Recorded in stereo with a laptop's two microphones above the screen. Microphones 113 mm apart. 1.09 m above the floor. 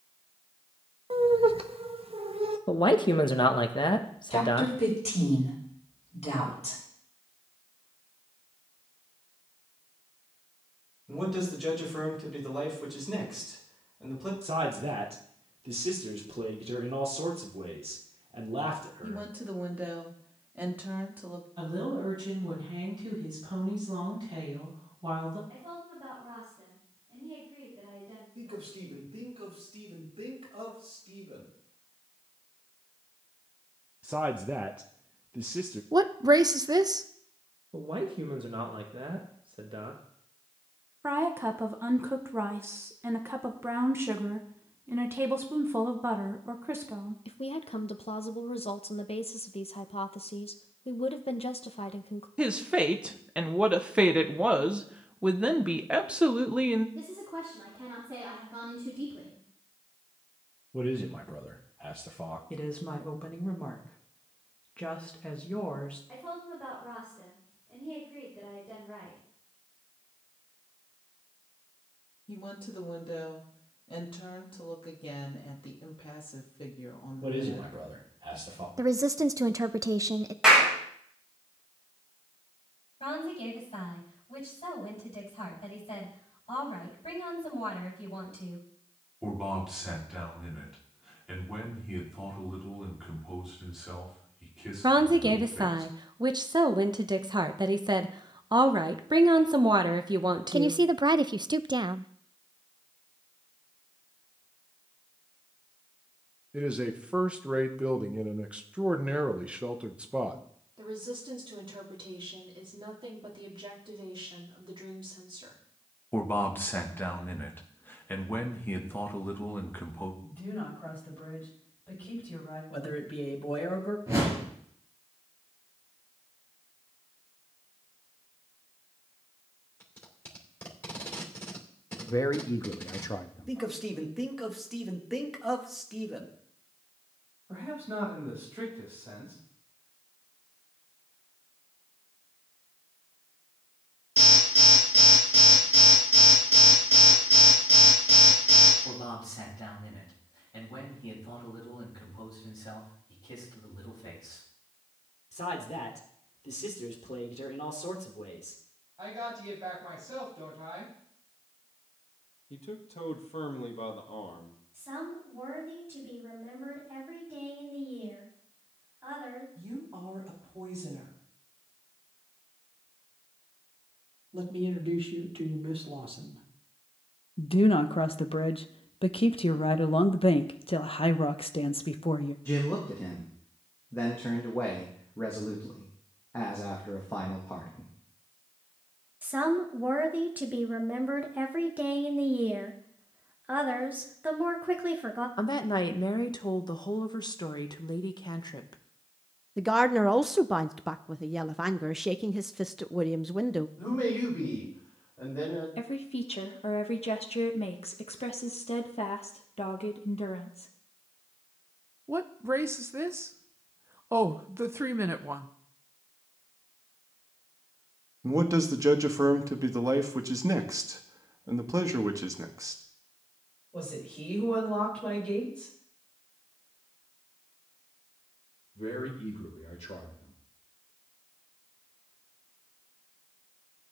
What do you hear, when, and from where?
1.1 s laughter: 60° right (ahead or behind), 0.9 m
2.7 s a man speaking: 45° left (ahead or behind), 1.2 m
4.3 s a woman speaking: 70° left (ahead or behind), 5 m
11.1 s a man speaking: centre (ahead or behind), 5 m
14.4 s a man speaking: 65° right (ahead or behind), 2 m
19.0 s a woman speaking: 15° right (ahead or behind), 1.7 m
21.6 s a woman speaking: 45° right (ahead or behind), 8.5 m
25.5 s a woman speaking: 30° right (ahead or behind), 7 m
28.4 s a man speaking: 60° right (ahead or behind), 5 m
34.0 s a man speaking: 15° right (ahead or behind), 0.9 m
35.9 s a woman speaking: 35° right (ahead or behind), 0.8 m
37.7 s a man speaking: 50° right (ahead or behind), 1.0 m
41.0 s a woman speaking: 20° right (ahead or behind), 0.8 m
47.2 s a woman speaking: 60° left (ahead or behind), 0.9 m
52.4 s a woman speaking: 10° right (ahead or behind), 0.8 m
57.0 s a woman speaking: 25° right (ahead or behind), 2.5 m
60.7 s a man speaking: 5° left (ahead or behind), 1.5 m
62.5 s a woman speaking: 10° left (ahead or behind), 1.2 m
66.1 s a woman speaking: 5° right (ahead or behind), 4.5 m
72.3 s a woman speaking: 50° left (ahead or behind), 1.7 m
77.2 s a man speaking: 40° right (ahead or behind), 3.5 m
78.8 s a woman speaking: 30° right (ahead or behind), 0.6 m
80.4 s a clap: 5° right (ahead or behind), 5 m
83.0 s a woman speaking: 60° left (ahead or behind), 7 m
89.2 s a man speaking: 5° right (ahead or behind), 3 m
94.8 s a woman speaking: 40° right (ahead or behind), 0.9 m
100.5 s a woman speaking: 40° right (ahead or behind), 0.5 m
106.5 s a man speaking: 10° right (ahead or behind), 0.9 m
110.8 s a woman speaking: 45° right (ahead or behind), 2.5 m
116.1 s a man speaking: 20° left (ahead or behind), 1.3 m
120.2 s a woman speaking: 15° left (ahead or behind), 7 m
122.7 s a man speaking: 65° left (ahead or behind), 3.5 m
124.1 s a whoosh: 30° right (ahead or behind), 4 m
129.8 s tape being pulled: 20° left (ahead or behind), 2.5 m
132.1 s a man speaking: 30° left (ahead or behind), 1.1 m
133.5 s a man speaking: centre (ahead or behind), 1.3 m
137.5 s a man speaking: 20° right (ahead or behind), 5.5 m
144.2 s an alarm: 65° right (ahead or behind), 8 m
148.8 s a man speaking: 40° left (ahead or behind), 6 m
155.3 s a man speaking: 85° left, 2.5 m
159.0 s a woman speaking: 35° right (ahead or behind), 7 m
162.5 s a man speaking: 70° left (ahead or behind), 1.7 m
164.7 s a woman speaking: 20° right (ahead or behind), 8 m
169.6 s a woman speaking: 25° right (ahead or behind), 7 m
174.3 s a man speaking: 55° right (ahead or behind), 1.8 m
177.4 s a woman speaking: 55° left (ahead or behind), 0.6 m
182.4 s a man speaking: 20° left (ahead or behind), 1.6 m
189.2 s a woman speaking: 15° right (ahead or behind), 1.2 m
195.4 s a woman speaking: 40° left (ahead or behind), 0.7 m
199.6 s a woman speaking: 5° right (ahead or behind), 0.5 m
203.8 s a man speaking: 20° left (ahead or behind), 5.5 m
205.8 s a woman speaking: 65° left (ahead or behind), 1.4 m
212.1 s a woman speaking: 25° right (ahead or behind), 0.6 m
218.2 s a man speaking: 30° right (ahead or behind), 1.4 m
223.7 s a woman speaking: 10° left (ahead or behind), 5 m
228.8 s a man speaking: 75° left (ahead or behind), 4 m